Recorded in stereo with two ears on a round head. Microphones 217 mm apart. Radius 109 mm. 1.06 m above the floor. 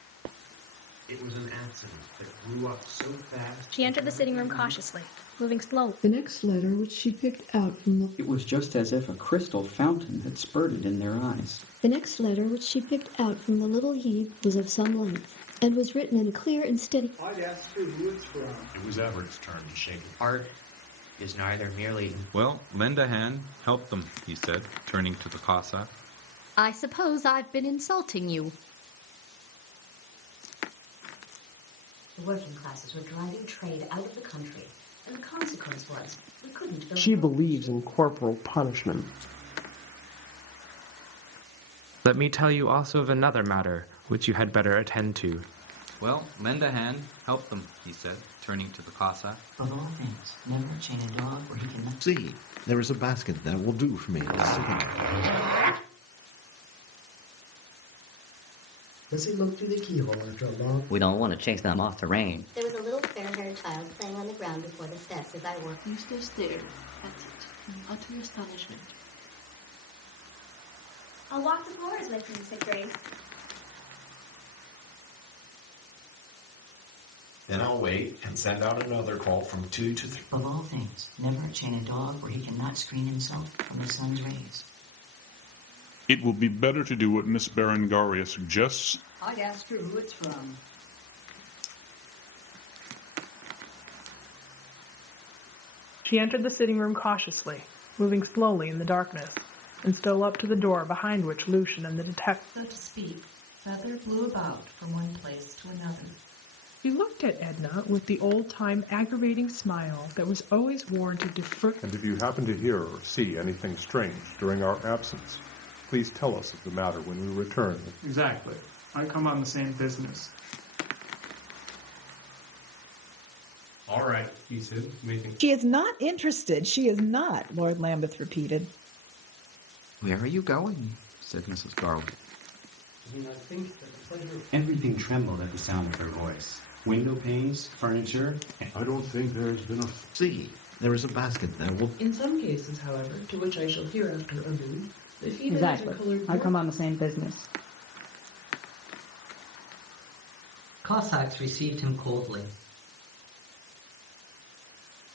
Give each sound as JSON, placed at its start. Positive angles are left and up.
{"t": 1.1, "sound": "a man speaking", "side_deg": -70, "distance_m": 3.5}
{"t": 3.7, "sound": "a woman speaking", "side_deg": 45, "distance_m": 0.7}
{"t": 6.0, "sound": "a woman speaking", "side_deg": 35, "distance_m": 0.8}
{"t": 8.2, "sound": "a man speaking", "side_deg": 25, "distance_m": 1.4}
{"t": 11.8, "sound": "a woman speaking", "side_deg": 25, "distance_m": 0.8}
{"t": 17.2, "sound": "a woman speaking", "side_deg": -35, "distance_m": 4.5}
{"t": 18.7, "sound": "a man speaking", "side_deg": 85, "distance_m": 2.0}
{"t": 20.2, "sound": "a man speaking", "side_deg": 75, "distance_m": 1.9}
{"t": 22.3, "sound": "a man speaking", "side_deg": -55, "distance_m": 0.7}
{"t": 26.6, "sound": "a woman speaking", "side_deg": 40, "distance_m": 0.6}
{"t": 32.2, "sound": "a woman speaking", "side_deg": 65, "distance_m": 4.5}
{"t": 37.0, "sound": "a woman speaking", "side_deg": 15, "distance_m": 0.5}
{"t": 42.0, "sound": "a man speaking", "side_deg": -55, "distance_m": 0.5}
{"t": 46.0, "sound": "a man speaking", "side_deg": -65, "distance_m": 1.0}
{"t": 49.6, "sound": "a man speaking", "side_deg": -75, "distance_m": 3.0}
{"t": 52.0, "sound": "a man speaking", "side_deg": 40, "distance_m": 0.7}
{"t": 54.2, "sound": "a zipper", "side_deg": -75, "distance_m": 2.0}
{"t": 59.1, "sound": "a man speaking", "side_deg": 65, "distance_m": 3.0}
{"t": 60.9, "sound": "a man speaking", "side_deg": 35, "distance_m": 1.0}
{"t": 62.5, "sound": "a woman speaking", "side_deg": 0, "distance_m": 4.0}
{"t": 65.8, "sound": "a woman speaking", "side_deg": 65, "distance_m": 2.5}
{"t": 71.3, "sound": "a woman speaking", "side_deg": 50, "distance_m": 5.0}
{"t": 77.5, "sound": "a man speaking", "side_deg": 60, "distance_m": 5.0}
{"t": 80.3, "sound": "a man speaking", "side_deg": -85, "distance_m": 3.0}
{"t": 86.1, "sound": "a man speaking", "side_deg": 30, "distance_m": 0.7}
{"t": 89.2, "sound": "a woman speaking", "side_deg": 75, "distance_m": 2.5}
{"t": 96.0, "sound": "a woman speaking", "side_deg": 10, "distance_m": 1.0}
{"t": 102.5, "sound": "a woman speaking", "side_deg": -55, "distance_m": 3.5}
{"t": 106.8, "sound": "a woman speaking", "side_deg": 65, "distance_m": 1.0}
{"t": 111.8, "sound": "a man speaking", "side_deg": 15, "distance_m": 1.1}
{"t": 118.0, "sound": "a woman speaking", "side_deg": -70, "distance_m": 2.5}
{"t": 123.9, "sound": "a man speaking", "side_deg": 50, "distance_m": 5.5}
{"t": 125.4, "sound": "a woman speaking", "side_deg": -25, "distance_m": 0.5}
{"t": 130.0, "sound": "a man speaking", "side_deg": 70, "distance_m": 1.0}
{"t": 133.1, "sound": "a man speaking", "side_deg": 40, "distance_m": 3.5}
{"t": 134.5, "sound": "a man speaking", "side_deg": -75, "distance_m": 2.0}
{"t": 138.7, "sound": "a man speaking", "side_deg": 20, "distance_m": 3.0}
{"t": 140.2, "sound": "a man speaking", "side_deg": 55, "distance_m": 1.5}
{"t": 142.0, "sound": "a woman speaking", "side_deg": 45, "distance_m": 3.5}
{"t": 145.5, "sound": "a woman speaking", "side_deg": 20, "distance_m": 0.9}
{"t": 150.8, "sound": "a man speaking", "side_deg": -55, "distance_m": 3.5}